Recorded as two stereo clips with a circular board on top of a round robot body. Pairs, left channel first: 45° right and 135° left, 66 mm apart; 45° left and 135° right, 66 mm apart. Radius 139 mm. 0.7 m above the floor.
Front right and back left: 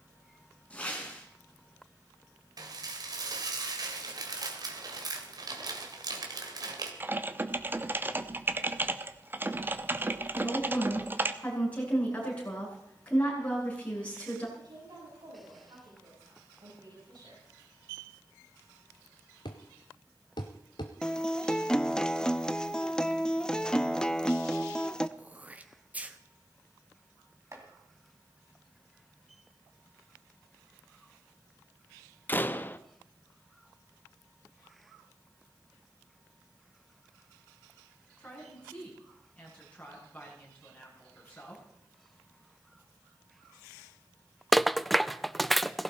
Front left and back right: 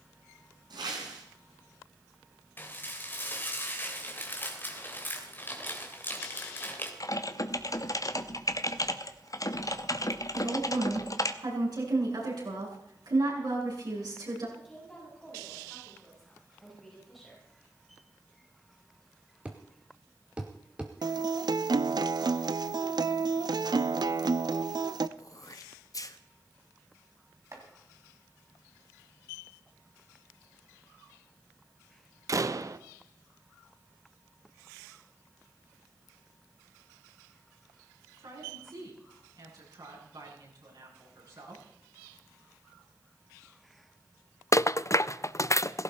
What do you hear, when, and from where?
0.7 s a whoosh: 115° right, 3 m
2.6 s dishes clattering: 105° left, 2.5 m
7.0 s typing on a keyboard: 75° left, 1.0 m
10.3 s a woman speaking: 115° right, 9 m
14.6 s a woman speaking: 135° left, 7 m
19.4 s a thud: 60° right, 0.6 m
21.0 s a guitar: 125° right, 0.6 m
25.2 s throat clearing: 70° left, 1.3 m
27.5 s chopping: 175° right, 3 m
32.3 s a door slam: 105° right, 0.9 m
38.2 s a woman speaking: 120° right, 9 m
44.5 s a rattle: 45° left, 0.6 m